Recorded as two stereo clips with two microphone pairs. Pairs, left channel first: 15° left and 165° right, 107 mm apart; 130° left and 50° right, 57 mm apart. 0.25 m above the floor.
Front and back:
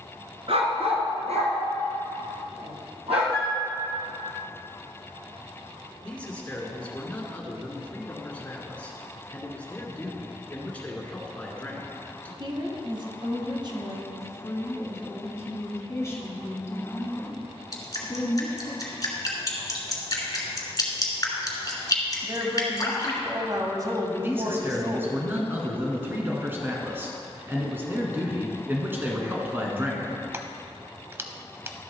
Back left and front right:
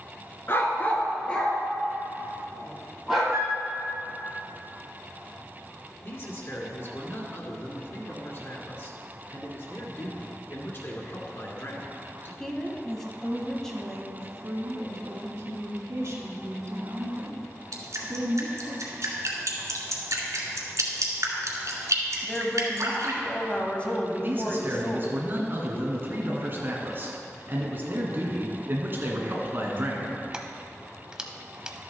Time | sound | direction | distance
0.5 | a dog barking | 175° left | 1.2 m
3.3 | a flute | 45° right | 1.9 m
6.0 | a man speaking | 95° left | 2.5 m
12.4 | a woman speaking | 150° right | 1.6 m
14.2 | a woman speaking | 45° right | 2 m
17.7 | dripping | 35° right | 1.9 m
22.2 | a woman speaking | 175° right | 1.2 m
24.2 | a man speaking | 95° right | 2 m
30.3 | keys jangling | 115° right | 0.7 m